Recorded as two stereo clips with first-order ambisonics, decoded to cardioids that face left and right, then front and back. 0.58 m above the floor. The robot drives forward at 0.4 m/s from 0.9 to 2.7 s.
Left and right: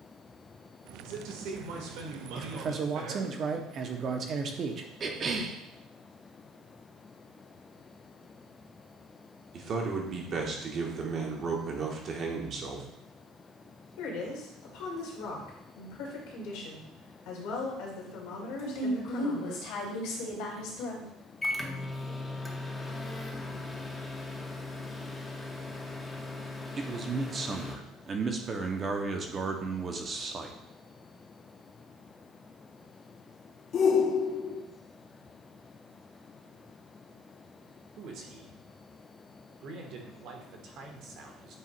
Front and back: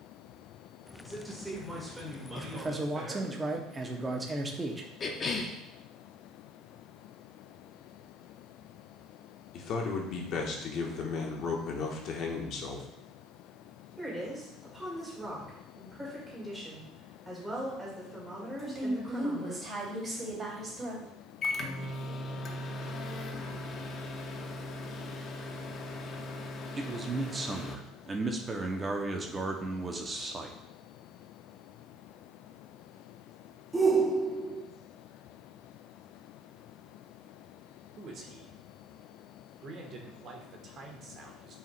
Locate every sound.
1.0 s a man speaking: 85° right, 1.7 m; by 3.4 s 110° right, 1.8 m
2.4 s a man speaking: 90° right, 0.6 m; by 4.9 s 115° right, 0.6 m
5.0 s a cough: 40° right, 0.6 m
9.5 s a man speaking: 35° right, 1.1 m
14.0 s a woman speaking: 95° left, 1.7 m
18.6 s a woman speaking: 110° left, 2 m
21.4 s a microwave: 25° left, 0.6 m
26.8 s a man speaking: 130° right, 0.6 m
33.7 s a shout: 105° left, 0.7 m
38.0 s a man speaking: 130° right, 1.2 m